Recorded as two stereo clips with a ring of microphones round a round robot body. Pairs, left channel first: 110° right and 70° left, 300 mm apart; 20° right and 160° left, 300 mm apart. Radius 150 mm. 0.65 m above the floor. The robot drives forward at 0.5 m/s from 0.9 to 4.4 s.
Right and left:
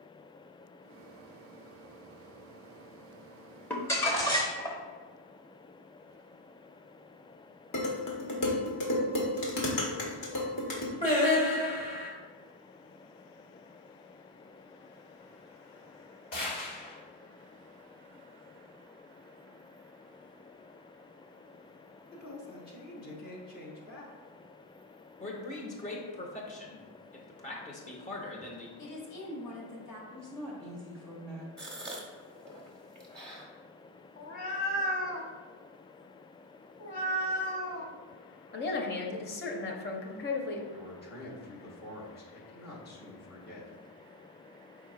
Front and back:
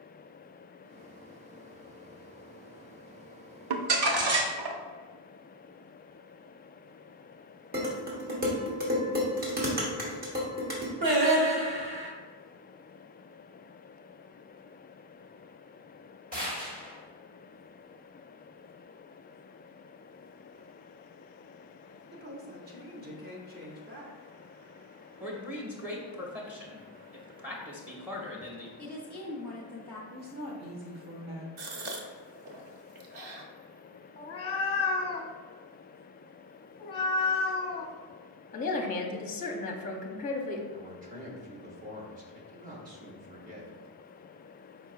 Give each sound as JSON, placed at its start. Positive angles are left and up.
{"t": 3.7, "sound": "crumpling", "azimuth_deg": 165, "distance_m": 0.6}
{"t": 7.7, "sound": "dishes clattering", "azimuth_deg": -140, "distance_m": 1.2}
{"t": 11.0, "sound": "singing", "azimuth_deg": 180, "distance_m": 1.3}
{"t": 16.3, "sound": "a gunshot", "azimuth_deg": -140, "distance_m": 1.9}
{"t": 22.1, "sound": "a woman speaking", "azimuth_deg": -155, "distance_m": 1.1}
{"t": 25.2, "sound": "a man speaking", "azimuth_deg": -125, "distance_m": 0.7}
{"t": 28.8, "sound": "a woman speaking", "azimuth_deg": -105, "distance_m": 1.3}
{"t": 30.1, "sound": "a woman speaking", "azimuth_deg": 160, "distance_m": 0.7}
{"t": 31.6, "sound": "a gasp", "azimuth_deg": 160, "distance_m": 0.8}
{"t": 34.2, "sound": "a cat meowing", "azimuth_deg": -75, "distance_m": 0.7}
{"t": 38.5, "sound": "a woman speaking", "azimuth_deg": -75, "distance_m": 0.6}
{"t": 40.7, "sound": "a man speaking", "azimuth_deg": -150, "distance_m": 0.9}